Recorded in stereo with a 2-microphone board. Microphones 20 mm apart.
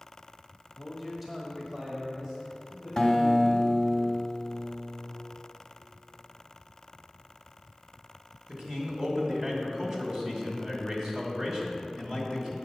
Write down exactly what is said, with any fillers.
Hold your tongue, recliners. The king opened the agricultural season with a great celebration, and like the king,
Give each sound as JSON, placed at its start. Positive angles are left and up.
{"t": 0.8, "sound": "a man speaking", "side_deg": 10, "distance_m": 1.3}
{"t": 3.0, "sound": "a guitar", "side_deg": 15, "distance_m": 1.0}
{"t": 8.5, "sound": "a man speaking", "side_deg": -35, "distance_m": 2.0}